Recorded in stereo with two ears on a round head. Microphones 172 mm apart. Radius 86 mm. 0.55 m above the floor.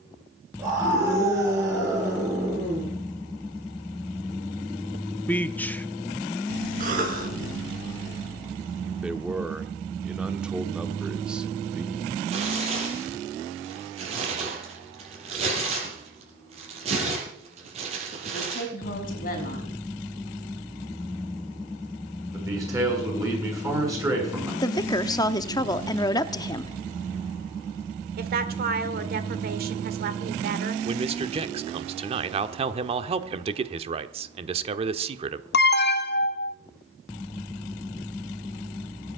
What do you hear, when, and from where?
0.6 s a scream: 15° right (ahead or behind), 9.5 m
5.3 s a man speaking: 10° left (ahead or behind), 0.6 m
6.8 s a cough: 45° right (ahead or behind), 6 m
9.0 s a man speaking: 5° right (ahead or behind), 0.9 m
12.3 s tearing paper: 35° right (ahead or behind), 5.5 m
18.3 s a woman speaking: 45° left (ahead or behind), 4.5 m
22.3 s a man speaking: 15° right (ahead or behind), 8 m
24.6 s a woman speaking: 20° left (ahead or behind), 0.6 m
28.2 s a woman speaking: 55° right (ahead or behind), 1.9 m
30.9 s a man speaking: 30° right (ahead or behind), 1.1 m
35.5 s an alarm: 55° left (ahead or behind), 0.6 m